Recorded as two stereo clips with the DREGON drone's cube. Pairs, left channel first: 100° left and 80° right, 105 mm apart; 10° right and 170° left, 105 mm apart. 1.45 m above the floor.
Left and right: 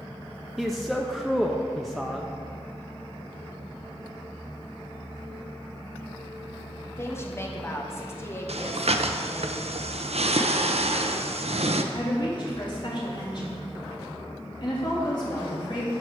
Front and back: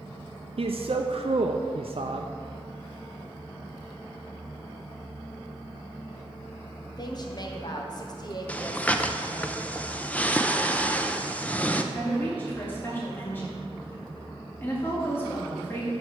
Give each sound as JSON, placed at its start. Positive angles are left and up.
{"t": 0.6, "sound": "a man speaking", "azimuth_deg": -170, "distance_m": 0.5}
{"t": 6.9, "sound": "a woman speaking", "azimuth_deg": 35, "distance_m": 0.9}
{"t": 8.5, "sound": "breathing", "azimuth_deg": -90, "distance_m": 0.5}
{"t": 11.9, "sound": "a woman speaking", "azimuth_deg": 60, "distance_m": 3.0}